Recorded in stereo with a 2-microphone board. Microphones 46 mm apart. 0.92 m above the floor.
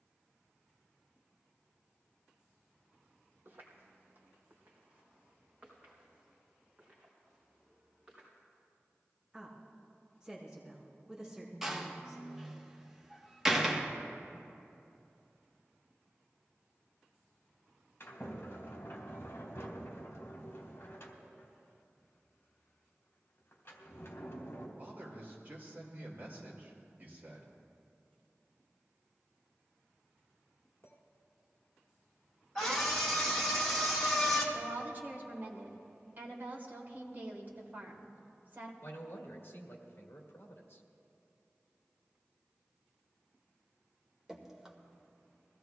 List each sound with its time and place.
3.5 s footsteps: 45° right (ahead or behind), 1.9 m; by 8.3 s 20° right (ahead or behind), 5.5 m
9.3 s a woman speaking: 15° right (ahead or behind), 5.5 m
11.6 s a door slam: 5° right (ahead or behind), 1.1 m
18.0 s a sliding door: 55° left (ahead or behind), 1.8 m
24.8 s a man speaking: 40° right (ahead or behind), 3 m
30.8 s a clink: 60° left (ahead or behind), 1.5 m
32.5 s a scream: 10° left (ahead or behind), 5 m
34.5 s a woman speaking: 35° right (ahead or behind), 2 m
38.8 s a man speaking: 60° left (ahead or behind), 1.8 m
44.3 s dripping: 10° right (ahead or behind), 1.2 m